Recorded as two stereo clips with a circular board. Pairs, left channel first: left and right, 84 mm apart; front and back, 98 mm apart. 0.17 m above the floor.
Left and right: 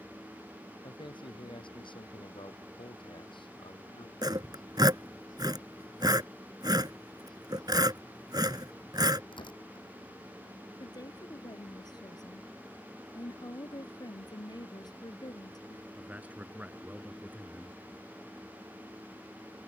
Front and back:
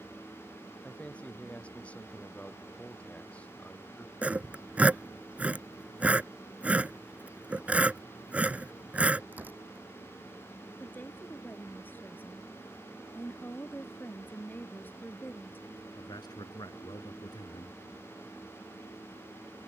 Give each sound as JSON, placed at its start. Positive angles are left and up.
{"t": 0.8, "sound": "a man speaking", "azimuth_deg": 75}
{"t": 4.2, "sound": "sawing", "azimuth_deg": -105}
{"t": 9.3, "sound": "tearing paper", "azimuth_deg": 110}
{"t": 10.8, "sound": "a woman speaking", "azimuth_deg": 65}
{"t": 15.9, "sound": "a man speaking", "azimuth_deg": -25}